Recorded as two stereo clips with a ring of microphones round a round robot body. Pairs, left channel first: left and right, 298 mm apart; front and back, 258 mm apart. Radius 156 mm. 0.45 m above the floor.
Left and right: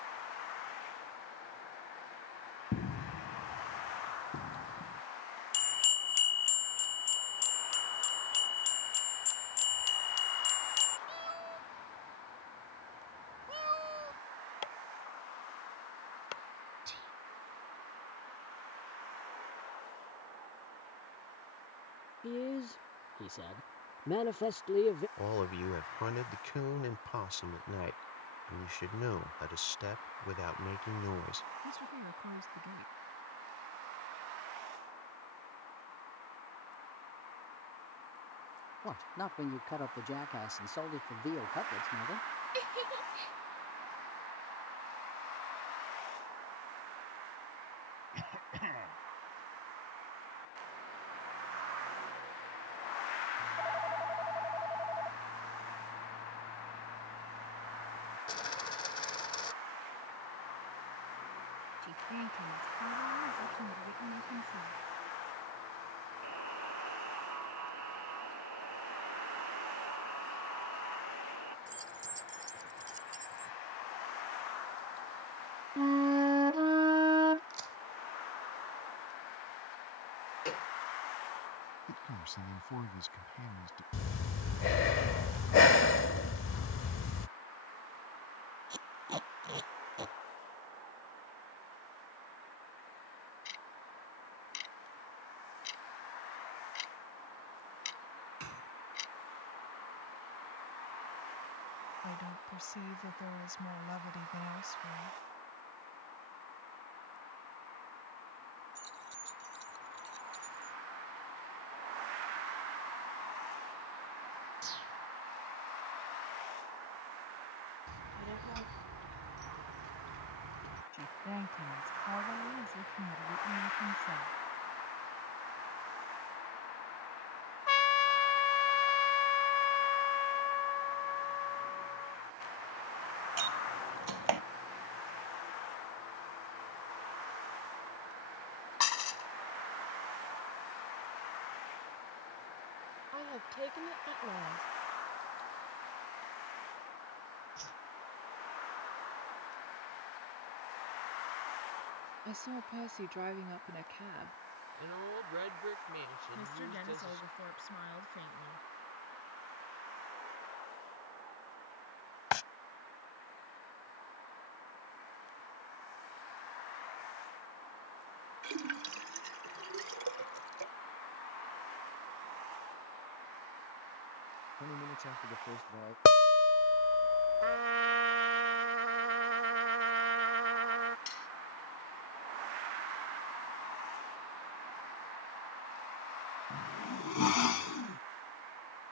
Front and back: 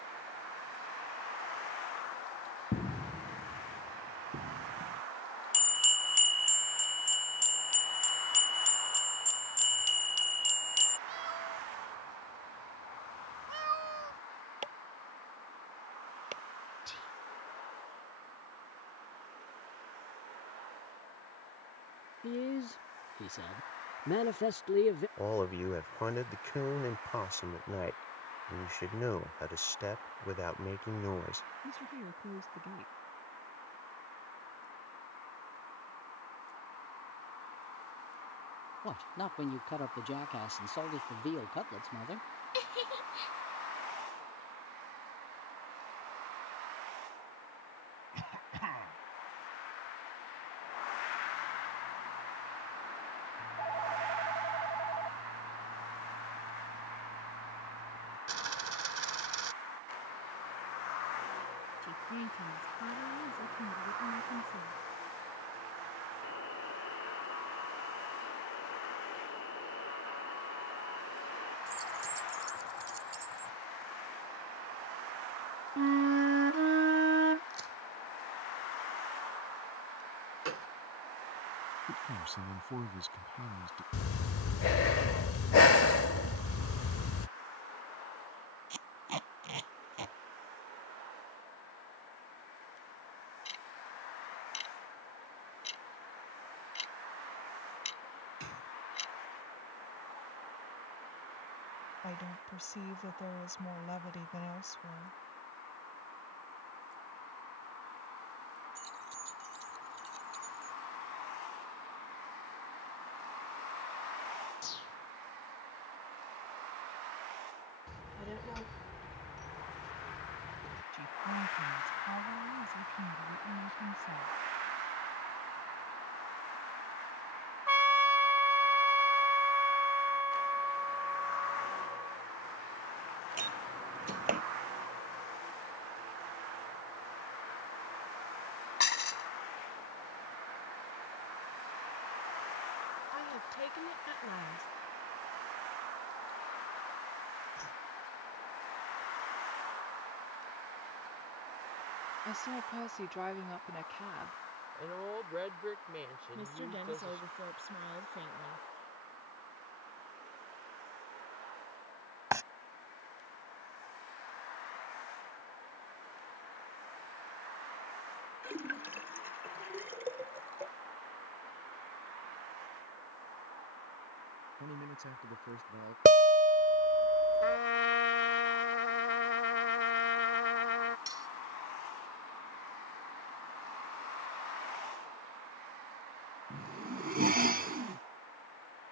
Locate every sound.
2.7 s footsteps: 50° left; by 5.0 s 135° left
5.5 s a bell: 120° left
11.1 s a cat meowing: 165° right
14.6 s chopping: 115° left
16.9 s whispering: 90° right
22.2 s a man speaking: 25° left
25.2 s a man speaking: 80° left
31.6 s a woman speaking: 110° right
38.8 s a man speaking: 25° left
42.5 s a giggle: 25° right
48.1 s a cough: 155° right
53.4 s a phone ringing: 170° right
58.3 s a dropped coin: 165° left
61.8 s a woman speaking: 50° right
66.2 s a buzzer: 55° right
71.7 s keys jangling: 155° right
75.8 s a flute: 160° right
77.5 s a crack: 120° right
80.5 s a gunshot: 150° left
81.9 s a man speaking: 115° left
83.9 s breathing: 40° left
88.7 s tape being pulled: 170° right
93.5 s ticking: 65° left
98.4 s a gunshot: 135° right
102.0 s a woman speaking: 65° left
108.8 s keys jangling: 145° right
114.6 s a whoosh: 45° right
117.9 s a child speaking: 90° right
120.9 s a woman speaking: 170° right
127.7 s a trumpet: 100° left
133.4 s a door slam: 115° right
138.8 s dishes clattering: 50° left
143.1 s a woman speaking: 15° right
147.6 s a whoosh: 85° right
152.2 s a woman speaking: 90° right
154.8 s a woman speaking: 95° right
156.3 s a woman speaking: 115° left
162.3 s a drawer: 100° left
168.4 s a splash: 100° right
174.6 s a man speaking: 150° left
176.1 s a guitar: 115° left
177.4 s a trumpet: 45° right
181.1 s cutlery clinking: 105° left
186.5 s a zipper: 125° left